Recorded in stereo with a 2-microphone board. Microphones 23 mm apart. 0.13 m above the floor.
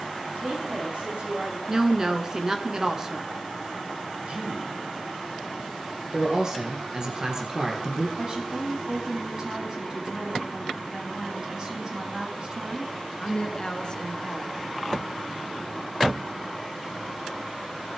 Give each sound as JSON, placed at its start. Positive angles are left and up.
{"t": 0.3, "sound": "a woman speaking", "side_deg": -55, "distance_m": 8.5}
{"t": 1.7, "sound": "a woman speaking", "side_deg": -25, "distance_m": 1.3}
{"t": 4.2, "sound": "a man speaking", "side_deg": -70, "distance_m": 5.5}
{"t": 6.1, "sound": "a man speaking", "side_deg": -35, "distance_m": 2.0}
{"t": 8.2, "sound": "a woman speaking", "side_deg": -25, "distance_m": 5.0}
{"t": 13.2, "sound": "a woman speaking", "side_deg": 30, "distance_m": 1.3}